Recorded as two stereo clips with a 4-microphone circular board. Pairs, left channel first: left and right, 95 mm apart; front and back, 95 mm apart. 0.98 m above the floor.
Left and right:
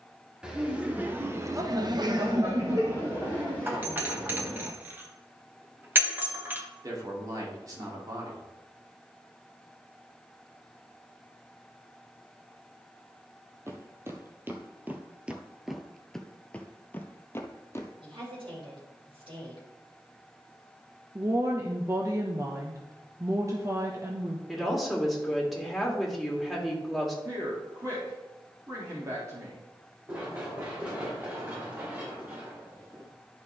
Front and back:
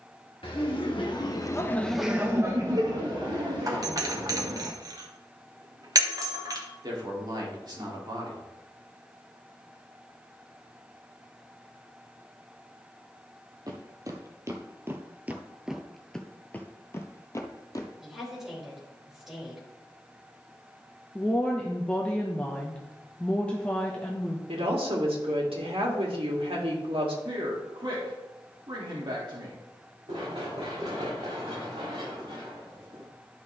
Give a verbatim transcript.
Therefore, light is not a body. He hesitated and stayed. Worn in body and mind, mortified and wounded. It also is good to have with you heavy gloves. Here, quick, bring him back to me.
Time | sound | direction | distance
0.4 | laughter | 10° right | 2 m
3.7 | a doorbell | 150° right | 1.3 m
6.8 | a man speaking | 140° right | 2.5 m
13.7 | footsteps | 145° right | 1.6 m
18.0 | a woman speaking | 95° right | 4.5 m
21.1 | a woman speaking | 65° right | 0.9 m
24.5 | a woman speaking | straight behind | 2 m
27.2 | a man speaking | 145° right | 1.9 m
30.1 | running footsteps | 155° right | 4.5 m